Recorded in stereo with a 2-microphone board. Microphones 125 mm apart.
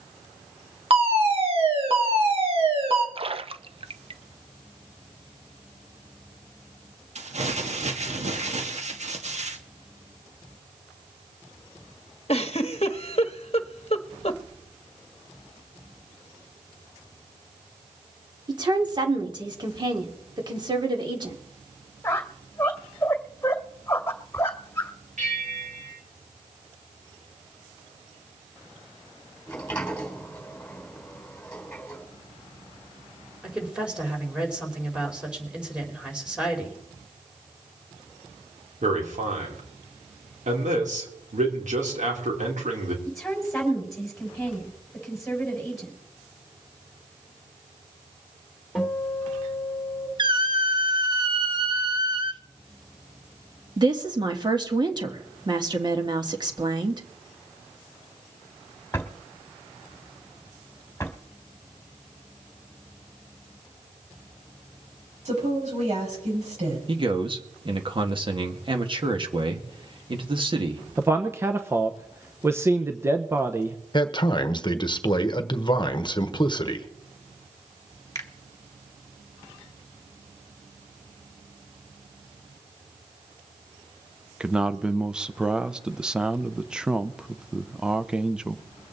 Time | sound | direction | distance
0.9 | a fire alarm | 50° right (ahead or behind) | 2.5 m
3.1 | a splash | 50° right (ahead or behind) | 0.6 m
7.2 | crumpling | 65° right (ahead or behind) | 1.5 m
12.3 | a giggle | 50° left (ahead or behind) | 1.1 m
18.5 | a woman speaking | 35° right (ahead or behind) | 2.5 m
22.0 | a squeak | 20° left (ahead or behind) | 1.8 m
25.2 | a bell | 80° right | 2 m
29.5 | a sliding door | 10° left (ahead or behind) | 3.5 m
33.4 | a woman speaking | 5° right (ahead or behind) | 4 m
38.8 | a man speaking | 80° right | 3.5 m
43.0 | a woman speaking | 5° left (ahead or behind) | 5 m
48.8 | a guitar | 5° left (ahead or behind) | 3 m
50.2 | a squeak | 40° right (ahead or behind) | 0.9 m
53.8 | a woman speaking | 35° right (ahead or behind) | 1.6 m
58.9 | a drawer | 20° left (ahead or behind) | 1.7 m
65.2 | a woman speaking | 65° right (ahead or behind) | 7 m
66.9 | a man speaking | 40° right (ahead or behind) | 1.7 m
71.0 | a man speaking | 20° right (ahead or behind) | 0.9 m
73.9 | a man speaking | 35° left (ahead or behind) | 1.2 m
78.2 | a finger snap | 25° left (ahead or behind) | 1.6 m
84.4 | a man speaking | 5° right (ahead or behind) | 0.7 m